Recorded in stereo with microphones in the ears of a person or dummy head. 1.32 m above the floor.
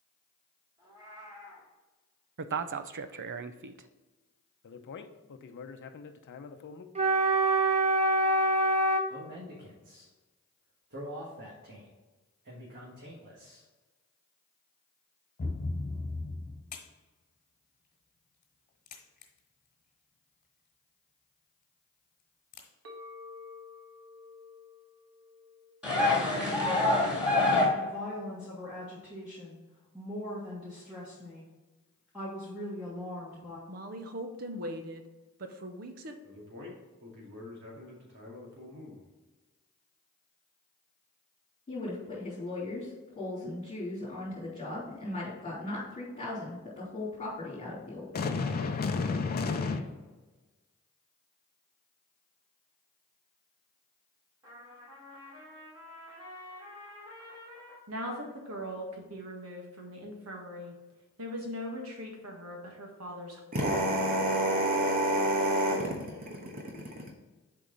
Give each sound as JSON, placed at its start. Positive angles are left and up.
{"t": 0.8, "sound": "a cat meowing", "side_deg": -25, "distance_m": 1.7}
{"t": 2.4, "sound": "a man speaking", "side_deg": -60, "distance_m": 0.5}
{"t": 4.6, "sound": "a man speaking", "side_deg": 60, "distance_m": 0.8}
{"t": 7.0, "sound": "a flute", "side_deg": -30, "distance_m": 0.6}
{"t": 9.1, "sound": "a man speaking", "side_deg": -60, "distance_m": 1.8}
{"t": 15.4, "sound": "a thud", "side_deg": 40, "distance_m": 1.6}
{"t": 16.7, "sound": "a crack", "side_deg": 45, "distance_m": 1.5}
{"t": 22.9, "sound": "a clink", "side_deg": -60, "distance_m": 1.0}
{"t": 25.8, "sound": "a bird", "side_deg": -5, "distance_m": 2.5}
{"t": 27.8, "sound": "a woman speaking", "side_deg": -5, "distance_m": 1.4}
{"t": 33.7, "sound": "a woman speaking", "side_deg": -50, "distance_m": 0.8}
{"t": 36.2, "sound": "a man speaking", "side_deg": -75, "distance_m": 2.0}
{"t": 41.7, "sound": "a woman speaking", "side_deg": 30, "distance_m": 3.0}
{"t": 48.1, "sound": "an explosion", "side_deg": 40, "distance_m": 0.7}
{"t": 54.4, "sound": "a trumpet", "side_deg": -25, "distance_m": 1.9}
{"t": 57.9, "sound": "a woman speaking", "side_deg": -85, "distance_m": 1.7}
{"t": 63.5, "sound": "a drill", "side_deg": -40, "distance_m": 1.0}